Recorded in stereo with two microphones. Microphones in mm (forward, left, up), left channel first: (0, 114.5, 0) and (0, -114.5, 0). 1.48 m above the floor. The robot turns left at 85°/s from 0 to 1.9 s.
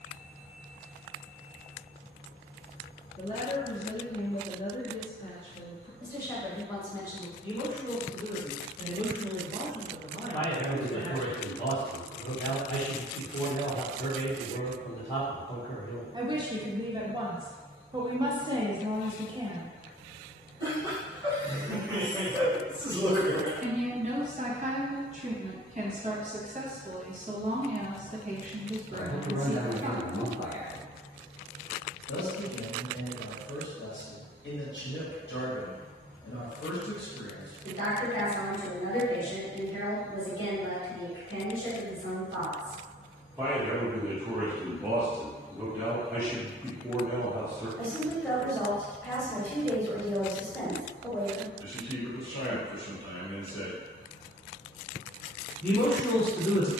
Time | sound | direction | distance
3.2 | a woman speaking | 65° left (ahead or behind) | 1.4 m
6.0 | a woman speaking | 15° left (ahead or behind) | 0.9 m
7.4 | a man speaking | 25° left (ahead or behind) | 1.1 m
10.3 | a man speaking | 60° left (ahead or behind) | 0.9 m
16.1 | a woman speaking | 20° right (ahead or behind) | 0.5 m
20.6 | laughter | 15° right (ahead or behind) | 1.0 m
23.6 | a woman speaking | 35° right (ahead or behind) | 0.7 m
28.9 | a man speaking | 75° left (ahead or behind) | 1.2 m
32.1 | a man speaking | 60° left (ahead or behind) | 0.8 m
37.6 | a woman speaking | 80° left | 1.1 m
43.4 | a man speaking | 10° right (ahead or behind) | 0.7 m
47.8 | a woman speaking | 10° left (ahead or behind) | 0.8 m
51.6 | a man speaking | 75° left (ahead or behind) | 1.1 m
55.6 | a man speaking | 5° left (ahead or behind) | 1.2 m